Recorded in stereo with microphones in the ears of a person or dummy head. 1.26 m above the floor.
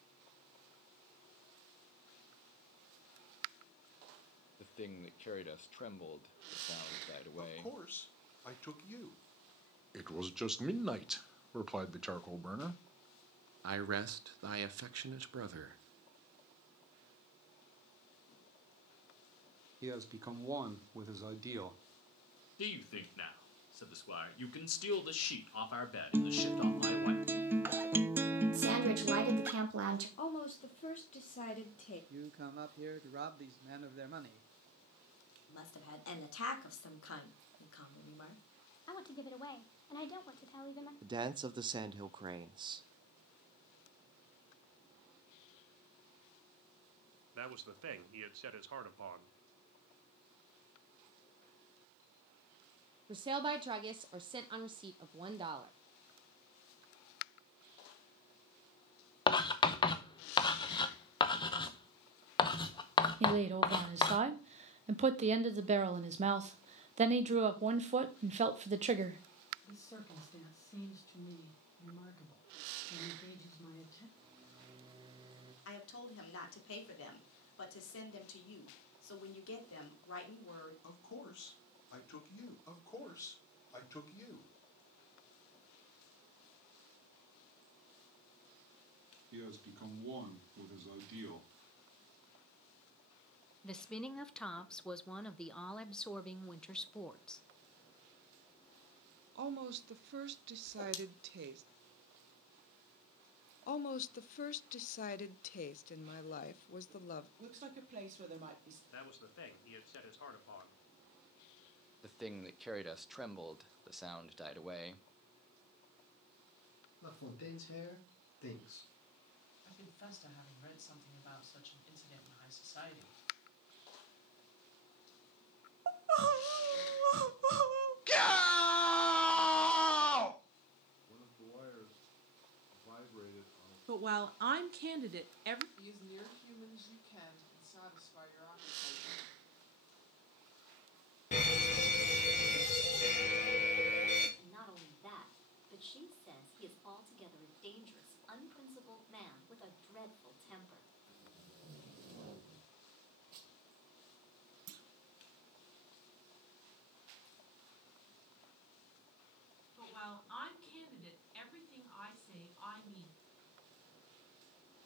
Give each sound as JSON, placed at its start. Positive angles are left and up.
{"t": 4.6, "sound": "a man speaking", "side_deg": 40, "distance_m": 0.6}
{"t": 7.4, "sound": "a man speaking", "side_deg": 10, "distance_m": 1.2}
{"t": 9.9, "sound": "a man speaking", "side_deg": 0, "distance_m": 0.7}
{"t": 13.6, "sound": "a man speaking", "side_deg": -65, "distance_m": 0.8}
{"t": 19.8, "sound": "a man speaking", "side_deg": -20, "distance_m": 0.7}
{"t": 22.6, "sound": "a man speaking", "side_deg": 75, "distance_m": 1.8}
{"t": 26.1, "sound": "a guitar", "side_deg": -10, "distance_m": 0.5}
{"t": 28.5, "sound": "a woman speaking", "side_deg": -65, "distance_m": 0.9}
{"t": 30.2, "sound": "a woman speaking", "side_deg": 40, "distance_m": 1.4}
{"t": 32.1, "sound": "a man speaking", "side_deg": -50, "distance_m": 0.6}
{"t": 35.5, "sound": "a woman speaking", "side_deg": 80, "distance_m": 2.0}
{"t": 38.9, "sound": "a woman speaking", "side_deg": 25, "distance_m": 1.2}
{"t": 41.0, "sound": "a man speaking", "side_deg": -20, "distance_m": 0.5}
{"t": 47.4, "sound": "a man speaking", "side_deg": -80, "distance_m": 1.0}
{"t": 53.1, "sound": "a woman speaking", "side_deg": -30, "distance_m": 0.6}
{"t": 59.3, "sound": "writing", "side_deg": 25, "distance_m": 0.7}
{"t": 63.2, "sound": "a woman speaking", "side_deg": -30, "distance_m": 0.8}
{"t": 69.6, "sound": "a man speaking", "side_deg": 20, "distance_m": 3.0}
{"t": 74.2, "sound": "a microwave", "side_deg": -25, "distance_m": 1.1}
{"t": 75.7, "sound": "a woman speaking", "side_deg": 75, "distance_m": 3.0}
{"t": 80.8, "sound": "a man speaking", "side_deg": 70, "distance_m": 2.0}
{"t": 82.7, "sound": "a man speaking", "side_deg": 15, "distance_m": 3.5}
{"t": 89.3, "sound": "a man speaking", "side_deg": -75, "distance_m": 2.5}
{"t": 93.6, "sound": "a woman speaking", "side_deg": 5, "distance_m": 0.9}
{"t": 99.3, "sound": "a woman speaking", "side_deg": -60, "distance_m": 0.9}
{"t": 100.7, "sound": "a whoosh", "side_deg": 70, "distance_m": 1.5}
{"t": 103.7, "sound": "a woman speaking", "side_deg": 45, "distance_m": 0.7}
{"t": 107.4, "sound": "a woman speaking", "side_deg": -40, "distance_m": 1.9}
{"t": 108.9, "sound": "a man speaking", "side_deg": 70, "distance_m": 1.6}
{"t": 112.0, "sound": "a man speaking", "side_deg": 0, "distance_m": 0.7}
{"t": 117.0, "sound": "a man speaking", "side_deg": 75, "distance_m": 2.5}
{"t": 119.7, "sound": "a woman speaking", "side_deg": 40, "distance_m": 4.0}
{"t": 125.9, "sound": "crying", "side_deg": -65, "distance_m": 0.8}
{"t": 128.1, "sound": "a scream", "side_deg": 10, "distance_m": 1.0}
{"t": 131.1, "sound": "a man speaking", "side_deg": 25, "distance_m": 1.9}
{"t": 133.9, "sound": "a woman speaking", "side_deg": -40, "distance_m": 0.6}
{"t": 135.8, "sound": "a woman speaking", "side_deg": 20, "distance_m": 3.0}
{"t": 141.3, "sound": "an alarm", "side_deg": 35, "distance_m": 1.4}
{"t": 144.4, "sound": "a woman speaking", "side_deg": 5, "distance_m": 3.5}
{"t": 151.1, "sound": "tape being pulled", "side_deg": -50, "distance_m": 2.5}
{"t": 154.7, "sound": "a clunk", "side_deg": -70, "distance_m": 0.7}
{"t": 159.8, "sound": "a woman speaking", "side_deg": 5, "distance_m": 5.0}